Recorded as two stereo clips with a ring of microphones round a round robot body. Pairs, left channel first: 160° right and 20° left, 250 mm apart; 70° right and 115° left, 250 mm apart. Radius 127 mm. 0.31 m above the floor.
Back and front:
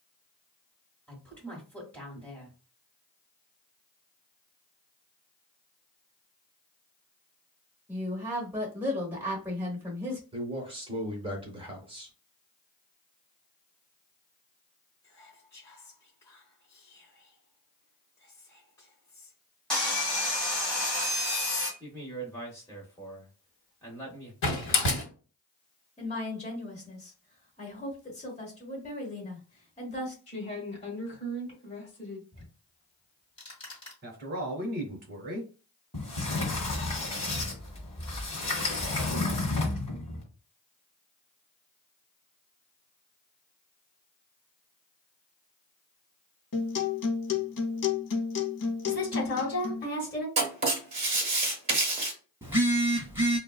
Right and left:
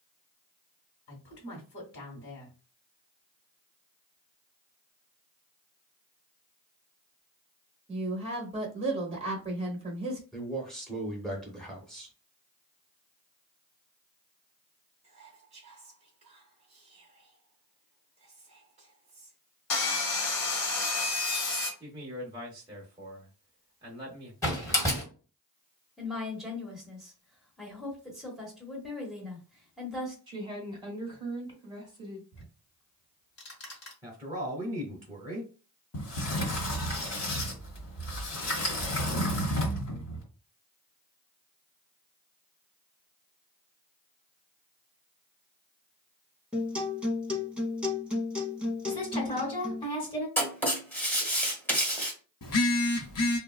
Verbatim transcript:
I put my foot down there. You have but little to apprehend from his... They walk slowly back to the house. You have just begun hearing the sentence. Give me your advice, therefore, and let me... In my ingenuousness, I hoped that Sylvester would marry Lena, and thus... She had an undercurrent of acid. After all, we needn't worry. Is this Chitologia? I asked David.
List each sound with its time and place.
1.1 s a woman speaking: 75° right, 1.3 m
7.9 s a woman speaking: 90° left, 0.9 m
10.3 s a man speaking: 15° left, 0.9 m
15.0 s whispering: 135° left, 0.9 m
19.7 s sawing: 70° right, 1.2 m
21.8 s a man speaking: 145° left, 0.9 m
24.4 s a door slam: 140° right, 1.6 m
26.0 s a woman speaking: 160° right, 1.2 m
30.3 s a woman speaking: 165° left, 1.5 m
32.3 s ticking: 95° right, 1.6 m
34.0 s a man speaking: 45° left, 1.1 m
35.9 s a sliding door: 90° right, 1.3 m
46.5 s a guitar: 160° right, 0.8 m
48.9 s a woman speaking: 130° right, 1.4 m
50.4 s writing: 5° left, 1.3 m
52.4 s a phone buzzing: 60° right, 1.1 m